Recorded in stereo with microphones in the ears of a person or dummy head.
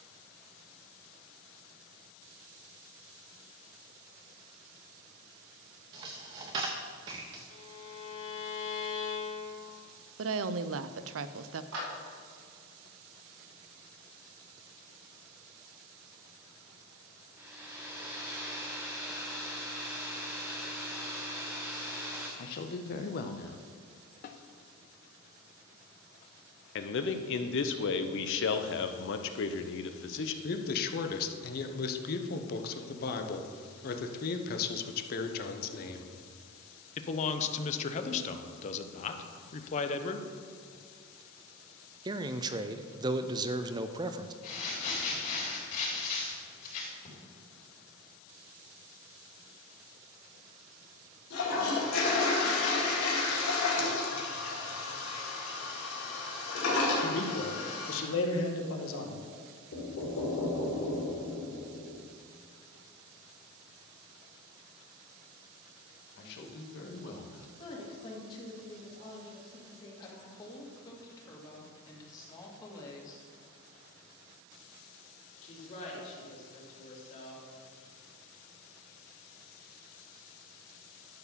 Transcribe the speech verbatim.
But I only laugh at trifles that... I shall do very well now. And living in this way, we shall have much greater need of physicians. Three of the shortest and yet most beautiful books of the Bible are the three epistles which bear John's name. It belongs to Mister Heatherstone, does it not? Replied Edward. Carrying trade, though it deserves no preference. She laid her hand upon his arm. I shall do very well. Good. It's going to be all you have cut whole cooked turbot into small fillets. She's right, she whispered to herself.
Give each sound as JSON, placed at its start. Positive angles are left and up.
{"t": 5.9, "sound": "a dropped coin", "side_deg": -15, "distance_m": 0.7}
{"t": 7.5, "sound": "a violin", "side_deg": 75, "distance_m": 1.4}
{"t": 10.2, "sound": "a woman speaking", "side_deg": -75, "distance_m": 0.5}
{"t": 11.7, "sound": "a clap", "side_deg": -90, "distance_m": 4.5}
{"t": 17.4, "sound": "a hair dryer", "side_deg": -5, "distance_m": 1.1}
{"t": 22.4, "sound": "a man speaking", "side_deg": 55, "distance_m": 0.6}
{"t": 24.2, "sound": "a snare drum", "side_deg": 35, "distance_m": 0.6}
{"t": 26.8, "sound": "a man speaking", "side_deg": 65, "distance_m": 0.8}
{"t": 30.4, "sound": "a man speaking", "side_deg": 55, "distance_m": 0.9}
{"t": 37.0, "sound": "a man speaking", "side_deg": 40, "distance_m": 0.8}
{"t": 42.0, "sound": "a man speaking", "side_deg": -25, "distance_m": 0.5}
{"t": 44.4, "sound": "crumpling", "side_deg": 45, "distance_m": 4.0}
{"t": 51.3, "sound": "a toilet flushing", "side_deg": 80, "distance_m": 2.0}
{"t": 57.0, "sound": "a man speaking", "side_deg": 75, "distance_m": 1.6}
{"t": 59.7, "sound": "knocking", "side_deg": 80, "distance_m": 3.5}
{"t": 66.2, "sound": "a man speaking", "side_deg": 65, "distance_m": 1.3}
{"t": 67.6, "sound": "a woman speaking", "side_deg": 30, "distance_m": 2.5}
{"t": 70.0, "sound": "a woman speaking", "side_deg": 20, "distance_m": 2.0}
{"t": 75.4, "sound": "a woman speaking", "side_deg": 35, "distance_m": 4.0}